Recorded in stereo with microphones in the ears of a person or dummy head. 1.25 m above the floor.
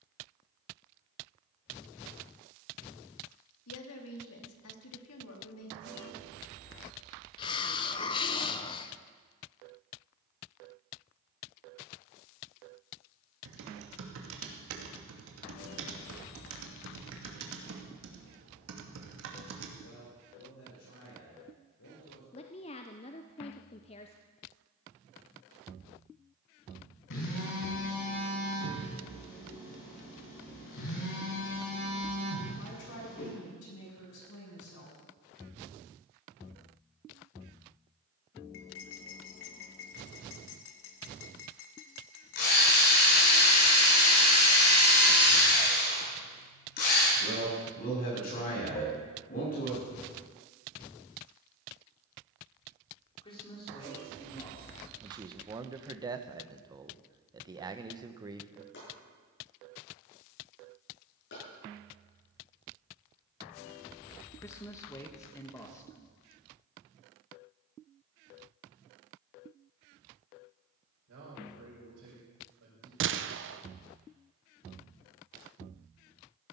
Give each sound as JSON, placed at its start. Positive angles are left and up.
{"t": 3.7, "sound": "a woman speaking", "side_deg": 80, "distance_m": 2.5}
{"t": 7.4, "sound": "a hiss", "side_deg": 25, "distance_m": 0.8}
{"t": 13.4, "sound": "typing on a keyboard", "side_deg": -75, "distance_m": 2.5}
{"t": 19.8, "sound": "a man speaking", "side_deg": 75, "distance_m": 6.0}
{"t": 22.3, "sound": "a woman speaking", "side_deg": 25, "distance_m": 0.7}
{"t": 27.1, "sound": "a phone buzzing", "side_deg": 65, "distance_m": 4.5}
{"t": 32.6, "sound": "a woman speaking", "side_deg": 80, "distance_m": 9.0}
{"t": 38.5, "sound": "cutlery clinking", "side_deg": 70, "distance_m": 1.4}
{"t": 42.4, "sound": "a drill", "side_deg": 50, "distance_m": 6.0}
{"t": 47.2, "sound": "a man speaking", "side_deg": 40, "distance_m": 8.5}
{"t": 48.8, "sound": "dishes clattering", "side_deg": 30, "distance_m": 2.0}
{"t": 53.2, "sound": "a man speaking", "side_deg": 25, "distance_m": 4.5}
{"t": 55.0, "sound": "a man speaking", "side_deg": -20, "distance_m": 1.0}
{"t": 58.7, "sound": "chopping", "side_deg": 55, "distance_m": 9.0}
{"t": 64.4, "sound": "a man speaking", "side_deg": 15, "distance_m": 1.4}
{"t": 71.1, "sound": "a man speaking", "side_deg": -90, "distance_m": 5.0}
{"t": 73.0, "sound": "a gunshot", "side_deg": -60, "distance_m": 0.8}